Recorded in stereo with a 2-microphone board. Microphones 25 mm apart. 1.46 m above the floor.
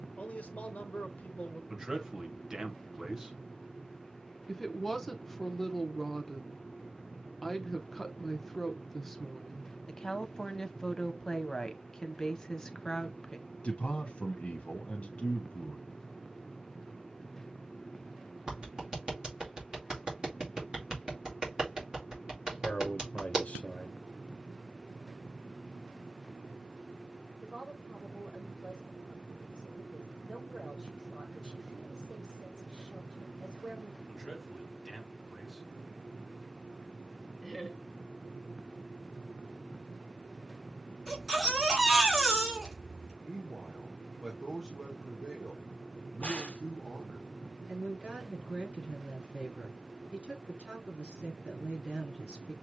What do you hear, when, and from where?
0.2 s a man speaking: 75° left (ahead or behind), 1.3 m
1.7 s a man speaking: 20° right (ahead or behind), 1.6 m
4.5 s a woman speaking: 10° left (ahead or behind), 1.1 m
9.9 s a woman speaking: 25° left (ahead or behind), 0.9 m
13.6 s a man speaking: 55° left (ahead or behind), 1.0 m
18.5 s a clap: 35° right (ahead or behind), 2 m
22.6 s a man speaking: 70° left (ahead or behind), 1.0 m
27.4 s a woman speaking: 35° right (ahead or behind), 2 m
34.1 s a man speaking: 10° left (ahead or behind), 2 m
37.4 s laughter: 10° left (ahead or behind), 1.6 m
41.1 s a baby crying: 20° right (ahead or behind), 5.5 m
43.2 s a man speaking: 20° right (ahead or behind), 1.5 m
46.2 s a crack: 50° left (ahead or behind), 1.2 m
47.7 s a woman speaking: 50° right (ahead or behind), 4.5 m